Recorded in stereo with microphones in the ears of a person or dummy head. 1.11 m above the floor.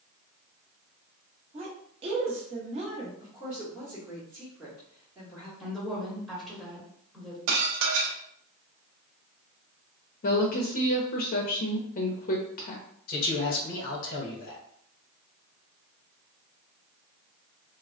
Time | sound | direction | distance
1.5 | a woman speaking | 30° right (ahead or behind) | 0.7 m
3.2 | a woman speaking | 5° right (ahead or behind) | 0.9 m
5.6 | a woman speaking | centre (ahead or behind) | 1.4 m
7.5 | dishes clattering | 75° right (ahead or behind) | 0.6 m
10.2 | a woman speaking | 45° left (ahead or behind) | 0.6 m
13.1 | a man speaking | 45° left (ahead or behind) | 1.2 m